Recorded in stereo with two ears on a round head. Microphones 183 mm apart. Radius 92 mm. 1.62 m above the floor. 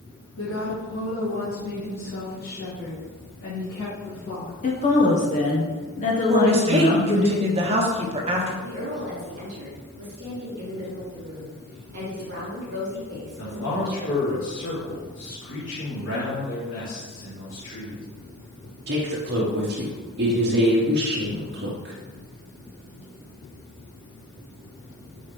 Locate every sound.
0.4 s a woman speaking: 85° left, 2 m; by 4.5 s 90° left, 4.5 m
4.6 s a woman speaking: 35° left (ahead or behind), 0.8 m
6.3 s a woman speaking: 30° right (ahead or behind), 1.1 m
8.6 s a woman speaking: 60° right (ahead or behind), 2.5 m
13.4 s a man speaking: 60° left (ahead or behind), 3 m
18.9 s a man speaking: 50° right (ahead or behind), 1.1 m